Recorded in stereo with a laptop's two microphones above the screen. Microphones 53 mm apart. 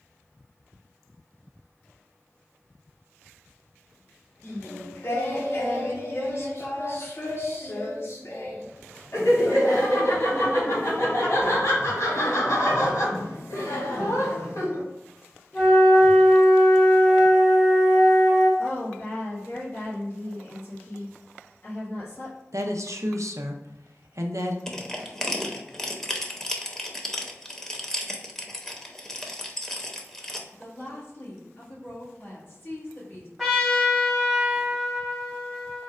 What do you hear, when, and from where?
4.4 s singing: 55° left (ahead or behind), 0.9 m
9.1 s laughter: 70° left (ahead or behind), 1.5 m
15.5 s a flute: 45° left (ahead or behind), 1.6 m
18.6 s a woman speaking: 45° left (ahead or behind), 1.1 m
22.5 s a woman speaking: 70° right (ahead or behind), 0.5 m
24.7 s crushing: 5° left (ahead or behind), 0.7 m
30.5 s a woman speaking: 45° left (ahead or behind), 1.5 m
33.4 s a trumpet: 5° left (ahead or behind), 1.1 m